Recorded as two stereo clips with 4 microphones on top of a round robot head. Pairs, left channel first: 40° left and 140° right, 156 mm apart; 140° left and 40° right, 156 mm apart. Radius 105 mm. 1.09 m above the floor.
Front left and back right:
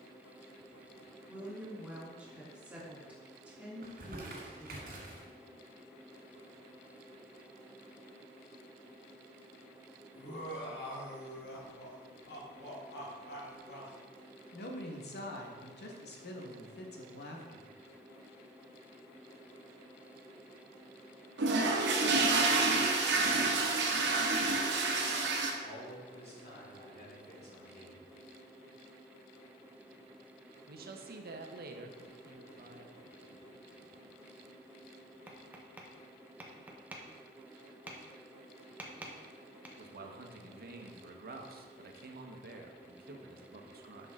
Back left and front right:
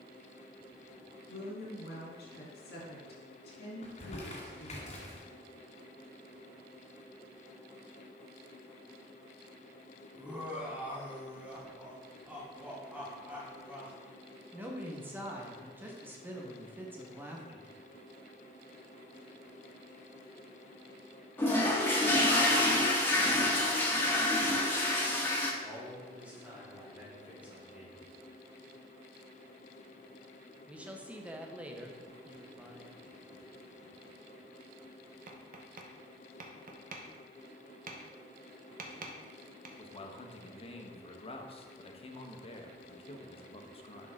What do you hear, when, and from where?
1.3 s a woman speaking: 135° left, 3 m
3.8 s crumpling: 170° right, 1.5 m
10.1 s laughter: 45° left, 2.5 m
14.5 s a woman speaking: 40° left, 1.5 m
21.4 s a toilet flushing: 140° right, 1.2 m
25.6 s a man speaking: 45° left, 3.5 m
30.7 s a woman speaking: 120° right, 1.0 m
35.3 s tapping: 65° right, 1.1 m
39.8 s a man speaking: 165° right, 1.1 m